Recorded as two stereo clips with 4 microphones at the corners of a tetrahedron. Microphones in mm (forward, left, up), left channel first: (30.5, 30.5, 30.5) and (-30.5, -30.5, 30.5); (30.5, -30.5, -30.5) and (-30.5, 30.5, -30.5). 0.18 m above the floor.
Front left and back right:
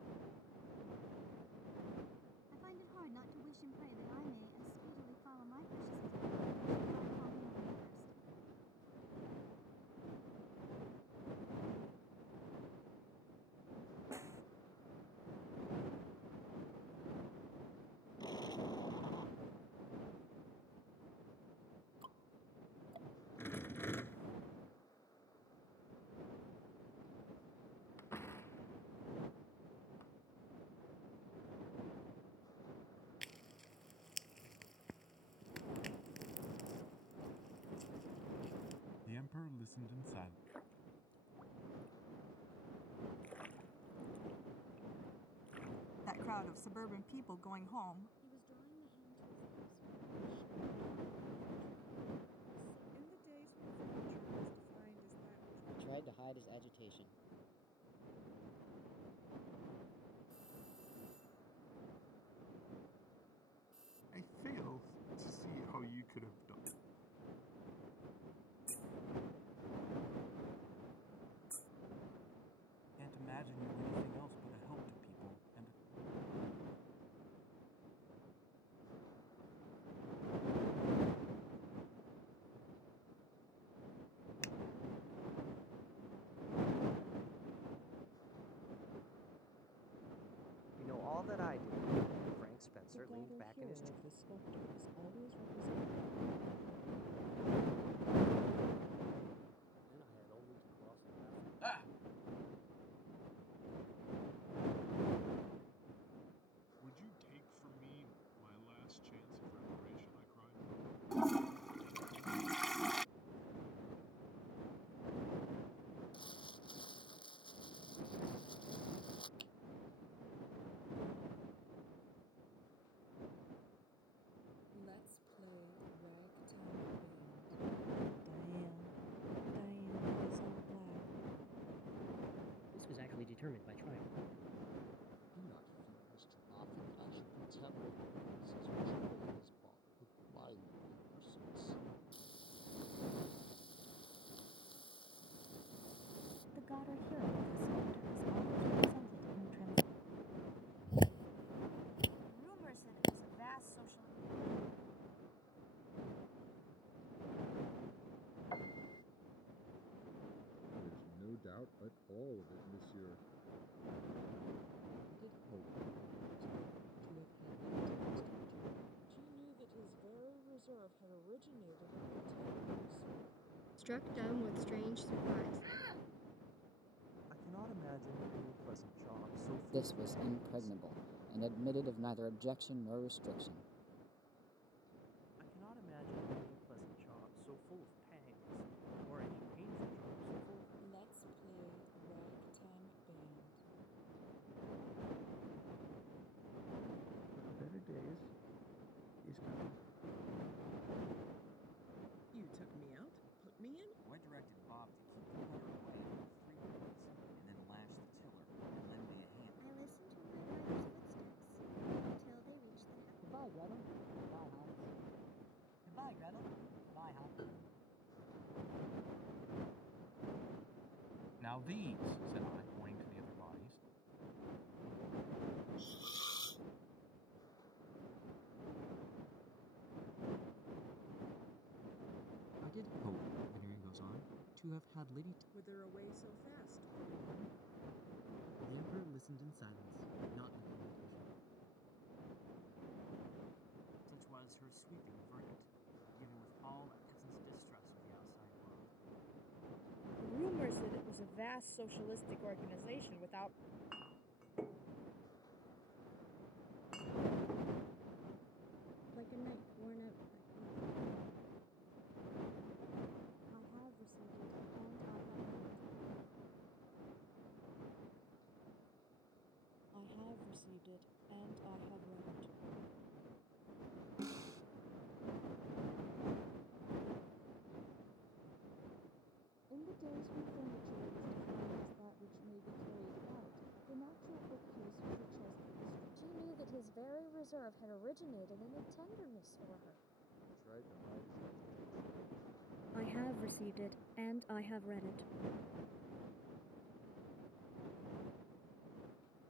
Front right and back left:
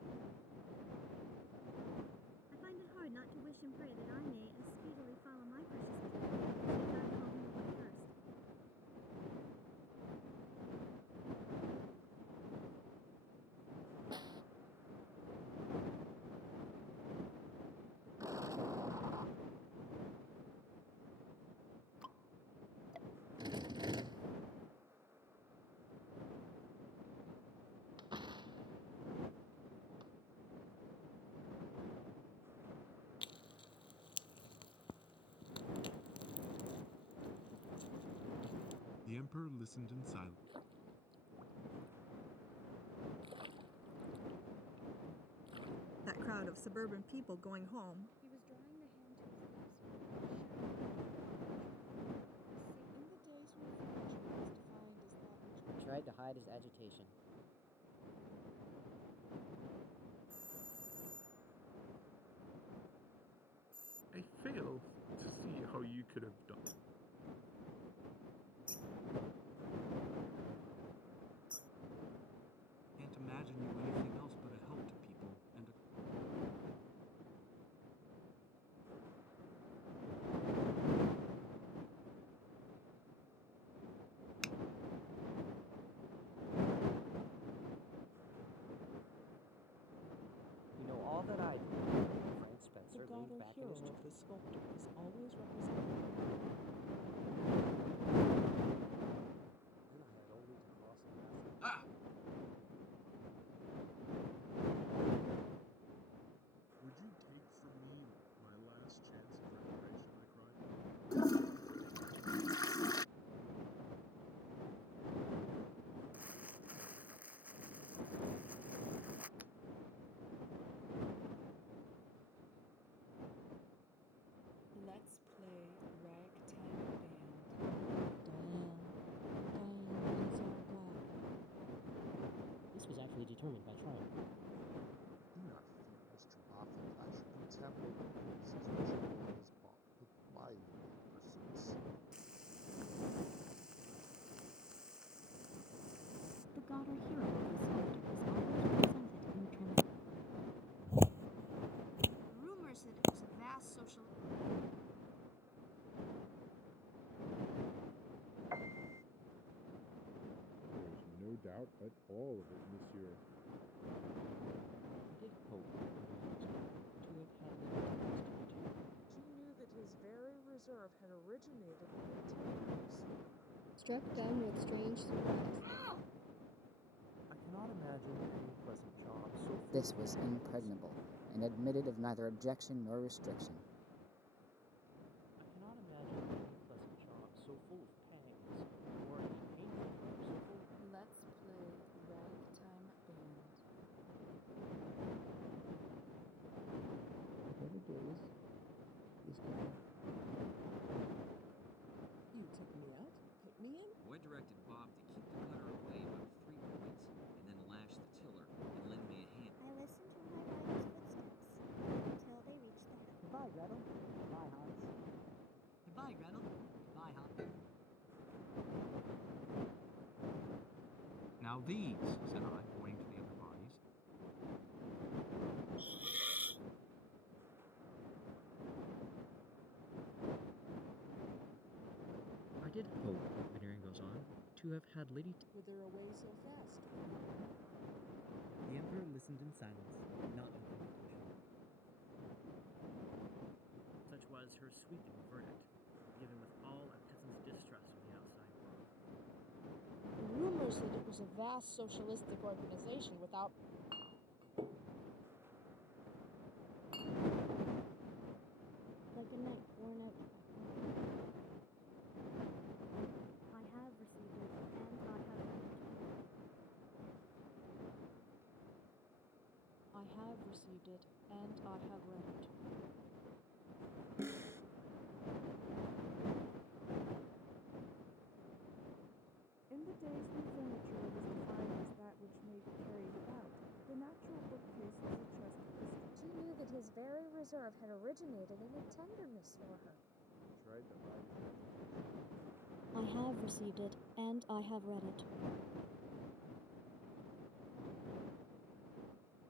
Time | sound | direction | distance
2.5 | a woman speaking | 170° right | ?
14.1 | a snare drum | 170° left | ?
18.2 | an explosion | 85° left | ?
22.0 | ticking | 145° right | ?
23.4 | a rattle | 110° left | ?
28.0 | a door slam | 105° left | ?
33.2 | tearing paper | 40° right | ?
39.1 | a man speaking | 55° left | ?
40.5 | a splash | 120° left | ?
46.1 | a woman speaking | 90° left | ?
48.2 | a woman speaking | 60° left | ?
52.9 | a woman speaking | 165° left | ?
55.7 | a man speaking | 70° left | ?
60.3 | a doorbell | 140° left | ?
64.1 | a man speaking | 75° left | ?
66.7 | hammering | 110° left | ?
73.0 | a man speaking | 65° left | ?
84.4 | a finger snap | 35° left | ?
90.8 | a man speaking | 130° left | ?
92.9 | a woman speaking | 140° right | ?
99.9 | a man speaking | 155° left | ?
101.6 | a shout | 5° left | ?
106.8 | a man speaking | 145° left | ?
111.1 | a toilet flushing | 40° right | ?
116.1 | crumpling | 65° left | ?
119.4 | a finger snap | 155° right | ?
124.8 | a woman speaking | 140° right | ?
128.2 | a woman speaking | 165° left | ?
132.7 | a man speaking | 120° left | ?
135.3 | a man speaking | 80° left | ?
142.1 | frying | 55° left | ?
146.6 | a woman speaking | 100° right | ?
148.8 | a clap | 75° left | ?
152.3 | a woman speaking | 50° left | ?
158.5 | a piano | 80° left | ?
160.8 | a man speaking | 70° left | ?
165.1 | a man speaking | 115° right | ?
169.1 | a woman speaking | 130° right | ?
173.8 | a woman speaking | 140° left | ?
175.6 | a shout | 175° right | ?
177.3 | a woman speaking | 175° left | ?
179.7 | a man speaking | straight behind | ?
185.4 | a woman speaking | 140° left | ?
190.8 | a woman speaking | 60° left | ?
197.4 | a man speaking | 130° left | ?
202.3 | a woman speaking | 145° left | ?
204.0 | a man speaking | 55° left | ?
209.6 | a woman speaking | 175° right | ?
213.2 | a man speaking | 170° right | ?
215.9 | a man speaking | 145° right | ?
217.4 | a piano | 45° left | ?
221.4 | a man speaking | 95° right | ?
225.8 | a hiss | 70° left | ?
232.6 | a man speaking | 155° right | ?
235.5 | a woman speaking | 100° left | ?
238.7 | a man speaking | 165° right | ?
244.1 | a man speaking | 80° left | ?
250.2 | a woman speaking | 115° left | ?
253.6 | a clink | 145° left | ?
259.1 | a woman speaking | 95° left | ?
263.5 | a woman speaking | 120° right | ?
269.9 | a woman speaking | 150° right | ?
274.2 | a snare drum | 175° right | ?
279.7 | a woman speaking | 160° right | ?
286.2 | a woman speaking | 95° left | ?
290.5 | a man speaking | 90° left | ?
292.9 | a woman speaking | 115° left | ?